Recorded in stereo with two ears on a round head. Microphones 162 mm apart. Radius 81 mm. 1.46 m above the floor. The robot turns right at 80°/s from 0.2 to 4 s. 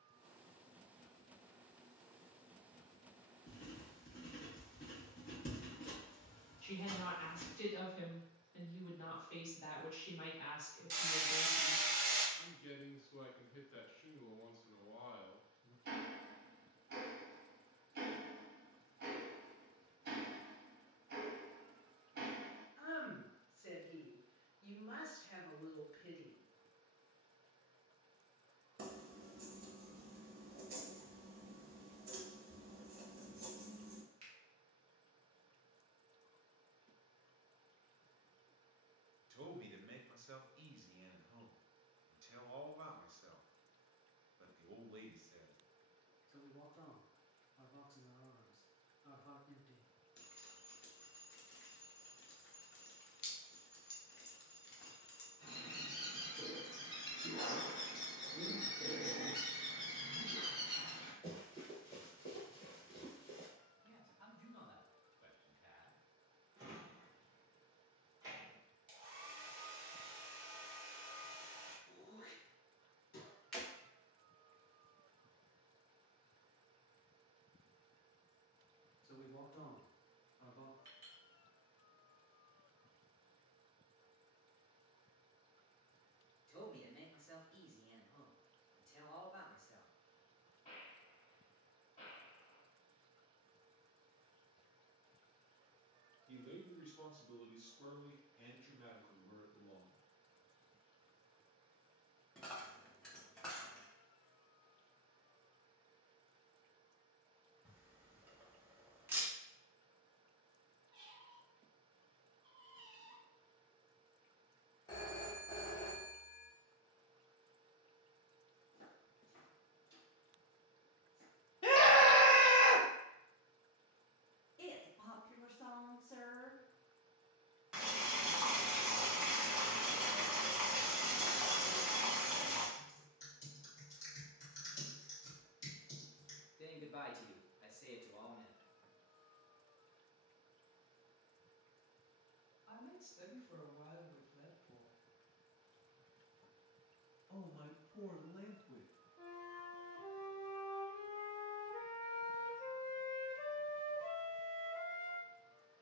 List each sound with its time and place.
3.5 s writing: 70° left (ahead or behind), 1.0 m; by 7.5 s 45° left (ahead or behind), 1.0 m
6.6 s a woman speaking: 40° left (ahead or behind), 1.4 m
10.9 s hammering: 45° right (ahead or behind), 0.7 m
12.3 s a man speaking: 75° left (ahead or behind), 0.7 m
15.8 s ticking: 55° right (ahead or behind), 0.6 m
22.8 s a woman speaking: 55° left (ahead or behind), 1.4 m
28.8 s keys jangling: 50° right (ahead or behind), 0.7 m
34.2 s a finger snap: 30° right (ahead or behind), 0.8 m
39.3 s a man speaking: 70° right (ahead or behind), 0.5 m
46.3 s a man speaking: 35° left (ahead or behind), 1.3 m
50.2 s dripping: 60° left (ahead or behind), 0.6 m
55.4 s a bird: 25° left (ahead or behind), 1.4 m
61.2 s running footsteps: 25° left (ahead or behind), 1.7 m; by 63.5 s 30° left (ahead or behind), 1.9 m
63.8 s a man speaking: 60° left (ahead or behind), 1.3 m
66.6 s a drawer: 20° right (ahead or behind), 0.6 m
68.9 s a hair dryer: 30° right (ahead or behind), 0.9 m
71.9 s throat clearing: 50° left (ahead or behind), 1.2 m
73.5 s breaking glass: centre (ahead or behind), 1.0 m
79.0 s a man speaking: 45° left (ahead or behind), 1.2 m
80.8 s a clink: 20° right (ahead or behind), 1.0 m
86.5 s a man speaking: centre (ahead or behind), 1.0 m
90.7 s a gunshot: 30° left (ahead or behind), 1.4 m
96.3 s a man speaking: 10° left (ahead or behind), 1.3 m
102.3 s a dropped coin: 5° left (ahead or behind), 0.7 m
107.7 s a camera shutter: 10° right (ahead or behind), 0.6 m
110.9 s a squeak: 25° right (ahead or behind), 0.7 m
114.9 s a phone ringing: 20° left (ahead or behind), 0.6 m
118.7 s footsteps: 30° left (ahead or behind), 1.8 m; by 121.3 s 5° right (ahead or behind), 1.8 m
121.6 s a scream: 30° left (ahead or behind), 0.6 m
124.6 s a woman speaking: 15° left (ahead or behind), 0.9 m
127.7 s boiling: 5° right (ahead or behind), 0.6 m
132.8 s typing on a keyboard: 40° left (ahead or behind), 1.1 m
136.6 s a man speaking: 50° left (ahead or behind), 0.8 m
142.7 s a woman speaking: 50° left (ahead or behind), 1.4 m
147.3 s a man speaking: 5° left (ahead or behind), 1.0 m
149.2 s a flute: 40° left (ahead or behind), 0.9 m